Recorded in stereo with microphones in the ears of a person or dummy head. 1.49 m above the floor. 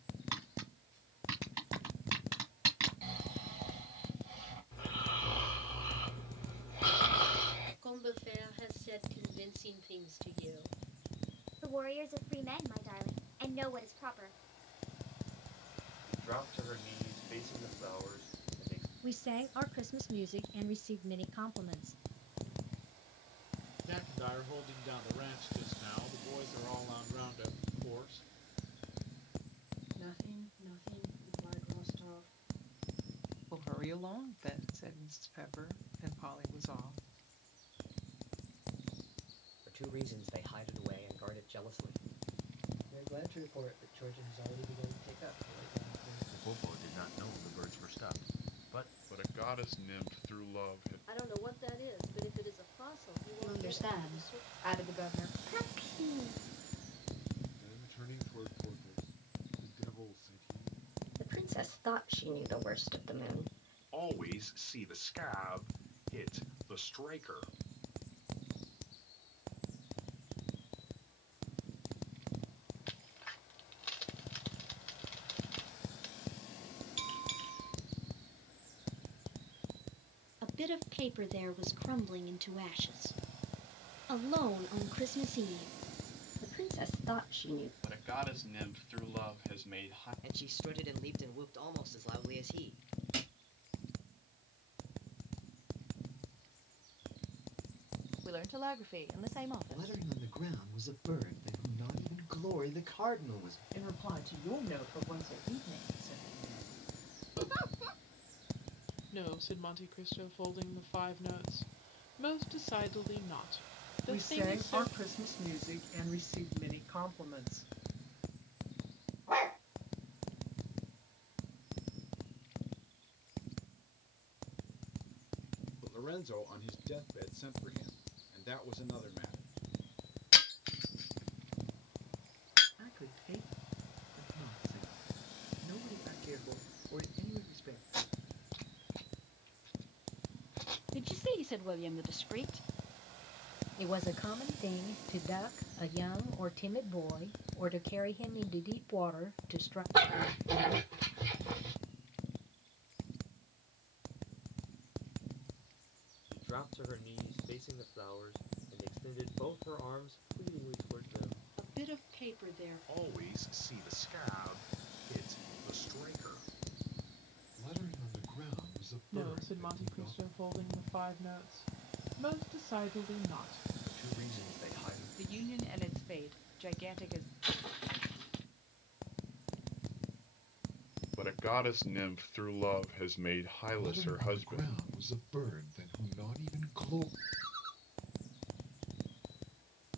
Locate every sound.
0.3 s tapping: 20° right (ahead or behind), 2 m
3.0 s snoring: 45° right (ahead or behind), 2 m
4.7 s snoring: 20° left (ahead or behind), 2.5 m
7.8 s a woman speaking: 40° right (ahead or behind), 1.7 m
11.6 s a woman speaking: 10° right (ahead or behind), 1.4 m
16.1 s a man speaking: 10° left (ahead or behind), 2.5 m
19.0 s a woman speaking: 80° right, 0.5 m
23.9 s a man speaking: 65° right (ahead or behind), 1.2 m
30.0 s a woman speaking: 5° right (ahead or behind), 2.5 m
33.5 s a woman speaking: 5° right (ahead or behind), 1.2 m
39.7 s a man speaking: 30° right (ahead or behind), 1.5 m
42.9 s a man speaking: 10° right (ahead or behind), 2 m
46.3 s a man speaking: 60° left (ahead or behind), 0.7 m
49.1 s a man speaking: 45° left (ahead or behind), 0.6 m
51.1 s a woman speaking: 15° left (ahead or behind), 0.8 m
53.4 s a woman speaking: 5° right (ahead or behind), 1.7 m
55.4 s a child speaking: 40° right (ahead or behind), 0.6 m
57.6 s a man speaking: 15° left (ahead or behind), 0.7 m
61.2 s a woman speaking: 20° right (ahead or behind), 1.8 m
63.9 s a man speaking: centre (ahead or behind), 1.4 m
72.9 s a crack: 5° left (ahead or behind), 1.0 m
77.0 s a bell: 35° right (ahead or behind), 0.6 m
80.4 s a woman speaking: 35° right (ahead or behind), 1.0 m
86.4 s a woman speaking: 20° left (ahead or behind), 2.5 m
87.8 s a man speaking: 10° right (ahead or behind), 2.5 m
90.2 s a man speaking: 55° right (ahead or behind), 1.3 m
93.1 s a thud: 35° right (ahead or behind), 1.5 m
98.2 s a woman speaking: 15° right (ahead or behind), 0.7 m
99.7 s a man speaking: 20° right (ahead or behind), 1.6 m
103.7 s a woman speaking: 15° left (ahead or behind), 2 m
107.4 s a giggle: 15° right (ahead or behind), 0.7 m
109.1 s a woman speaking: 35° left (ahead or behind), 0.6 m
114.1 s a woman speaking: 15° right (ahead or behind), 1.2 m
119.3 s a dog barking: 10° right (ahead or behind), 2.5 m
125.8 s a man speaking: 25° left (ahead or behind), 0.7 m
130.3 s breaking glass: 50° left (ahead or behind), 0.8 m
132.8 s a man speaking: 55° right (ahead or behind), 1.4 m
137.9 s tape being pulled: 10° left (ahead or behind), 2.5 m
140.9 s a woman speaking: centre (ahead or behind), 0.6 m
143.8 s a woman speaking: 15° left (ahead or behind), 0.9 m
149.9 s a dog barking: 25° right (ahead or behind), 2.5 m
156.3 s a man speaking: 25° left (ahead or behind), 0.8 m
161.6 s a woman speaking: 40° right (ahead or behind), 1.6 m
162.9 s a man speaking: 65° right (ahead or behind), 1.1 m
167.6 s a man speaking: centre (ahead or behind), 2.5 m
169.1 s a woman speaking: 35° right (ahead or behind), 0.7 m
173.9 s a man speaking: 5° left (ahead or behind), 2 m
175.2 s a woman speaking: 5° right (ahead or behind), 0.9 m
177.4 s an explosion: centre (ahead or behind), 1.9 m
181.2 s a man speaking: 10° left (ahead or behind), 0.8 m
183.8 s a man speaking: 10° right (ahead or behind), 1.5 m
187.2 s a ringtone: 20° right (ahead or behind), 1.0 m